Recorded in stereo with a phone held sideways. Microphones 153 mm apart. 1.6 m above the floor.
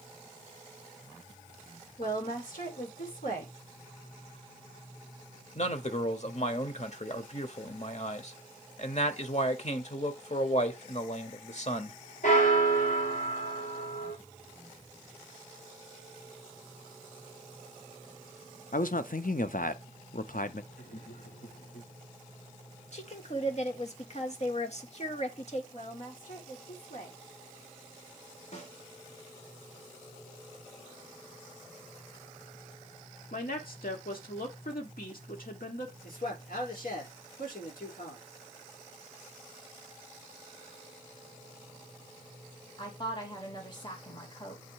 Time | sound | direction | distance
2.0 | a woman speaking | 75° left (ahead or behind) | 2.5 m
5.5 | a man speaking | 50° left (ahead or behind) | 0.8 m
12.2 | a bell | 65° left (ahead or behind) | 2.5 m
18.7 | a man speaking | 70° left (ahead or behind) | 0.5 m
20.7 | laughter | 85° left | 4.5 m
22.9 | a woman speaking | 50° left (ahead or behind) | 1.2 m
25.7 | a woman speaking | 70° left (ahead or behind) | 3 m
28.5 | a snare drum | 55° left (ahead or behind) | 2.5 m
33.3 | a woman speaking | 85° left | 1.1 m
36.0 | a man speaking | 85° left | 4 m
42.8 | a woman speaking | 30° left (ahead or behind) | 2.5 m